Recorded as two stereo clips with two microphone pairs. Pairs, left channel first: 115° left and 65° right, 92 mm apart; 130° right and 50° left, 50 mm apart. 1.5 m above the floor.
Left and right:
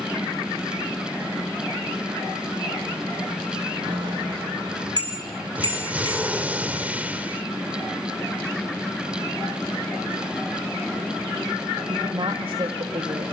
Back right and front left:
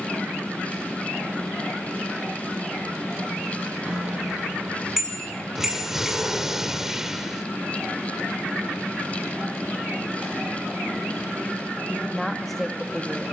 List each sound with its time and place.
3.9 s a bicycle bell: 30° right, 9 m; by 6.2 s 35° right, 10.5 m
5.5 s an explosion: 20° right, 1.2 m
11.9 s a woman speaking: 45° right, 1.9 m